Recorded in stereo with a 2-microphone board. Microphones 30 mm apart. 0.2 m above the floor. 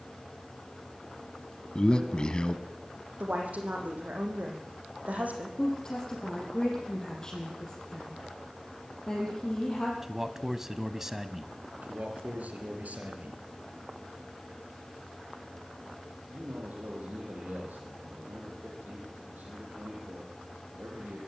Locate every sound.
1.8 s a man speaking: 30° left (ahead or behind), 1.6 m
3.2 s a woman speaking: 50° right (ahead or behind), 7 m
5.6 s a woman speaking: 20° left (ahead or behind), 5.5 m
10.0 s a man speaking: 15° right (ahead or behind), 1.0 m
11.8 s a man speaking: 55° right (ahead or behind), 4.5 m
16.3 s a man speaking: 75° right (ahead or behind), 6.5 m